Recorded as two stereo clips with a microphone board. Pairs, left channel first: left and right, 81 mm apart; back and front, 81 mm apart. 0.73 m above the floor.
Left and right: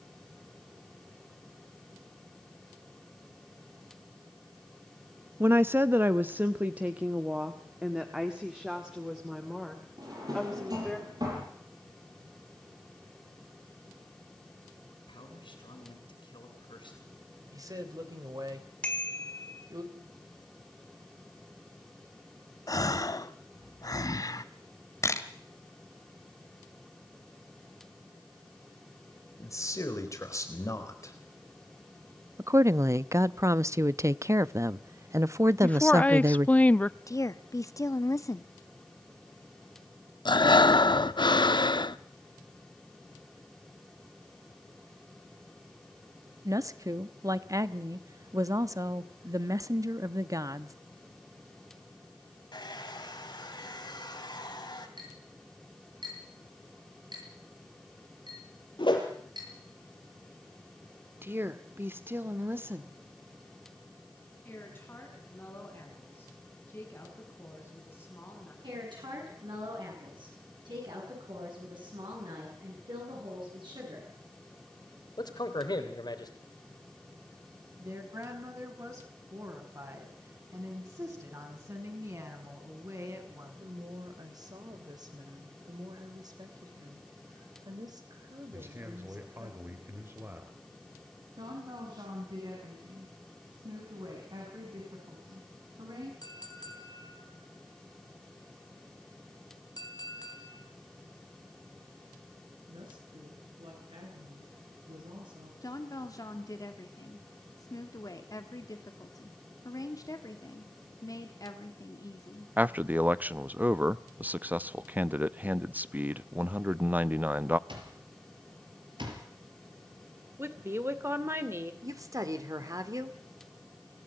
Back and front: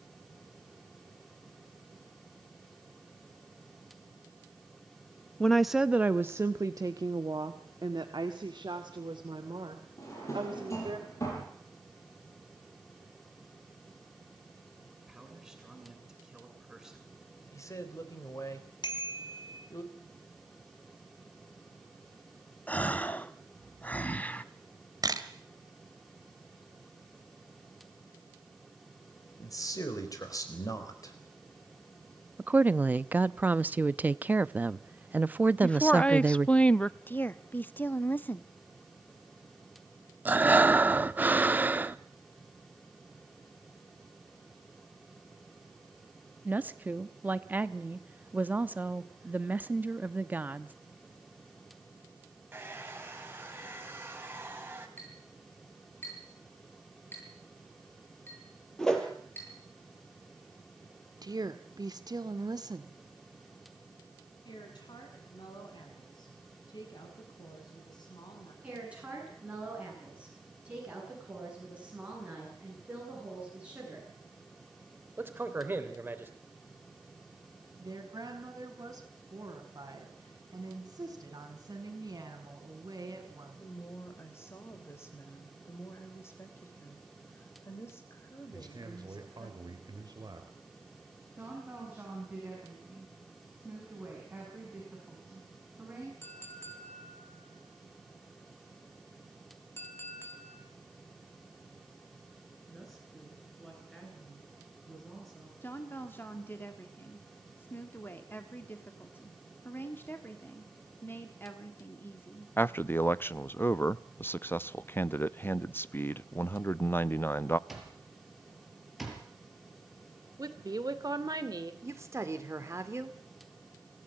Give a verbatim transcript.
When I said that I was simply taking a walk and that icy Shasta was my mark, I was a little bit... Powder, strong yellow person. He said, looking away, you... Sincerely trust not. Accordingly, God promised he would take care of them and afford them Before the supper I they explain, were... Dear, be still and listen. Nusku, like Agni, was also the messenger of the gods. Dear, be still and listen. Pare tart, mellow apples. Take out the cores with a small knife. Pare tart, mellow apples. Take out the cores with a small knife and fill the holes with sugar. Let's conquer him, Your Majesty. Their grandmother was horrified and insisted on sending the animal away at once. The more I saw of this man, the more I respected him. And this curving... His hands lay idly in his lap. John Valjean did everything, smoothed away every difficulty, arranged... John Valjean did everything, smoothed away every difficulty, arranged everything, made everything easy. After the election was over, the successful candidate handed Speed one hundred ninety-nine dollars. With Bewick on my knee. You've studied her, have you?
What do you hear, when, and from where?
5.4 s a woman speaking: 115° right, 0.7 m; by 11.0 s 5° right, 3 m
10.0 s a drawer: 130° right, 8 m
15.0 s a man speaking: 85° left, 7.5 m
17.5 s a man speaking: 130° right, 3.5 m
18.8 s a bicycle bell: 160° left, 4 m
22.7 s a gasp: 115° left, 0.9 m
25.0 s a camera shutter: 35° left, 1.6 m
29.4 s a man speaking: 140° left, 4 m
32.4 s a woman speaking: 60° right, 0.5 m
35.6 s a woman speaking: 130° left, 0.5 m
37.1 s a woman speaking: 120° left, 0.9 m
40.2 s breathing: 70° left, 0.6 m
46.5 s a woman speaking: 60° right, 1.1 m
52.5 s a hair dryer: 65° left, 3 m
55.0 s a clink: 115° right, 10 m
58.8 s a whoosh: 95° left, 4.5 m
61.2 s a woman speaking: 30° right, 1.7 m
64.5 s a woman speaking: 150° left, 8 m
68.6 s a woman speaking: 75° right, 9.5 m
75.2 s a man speaking: 65° left, 3.5 m
77.8 s a woman speaking: 45° right, 5.5 m
83.6 s a woman speaking: 125° right, 3.5 m
88.5 s a man speaking: 30° right, 2.5 m
91.3 s a woman speaking: 70° right, 7.5 m
96.2 s a clink: 120° left, 3.5 m
102.7 s a woman speaking: 95° right, 9 m
105.6 s a woman speaking: 120° left, 2 m
112.6 s a man speaking: 145° right, 0.5 m
117.7 s an alarm clock: 90° right, 5.5 m
120.4 s a woman speaking: 35° right, 2.5 m
121.8 s a woman speaking: 50° right, 2.5 m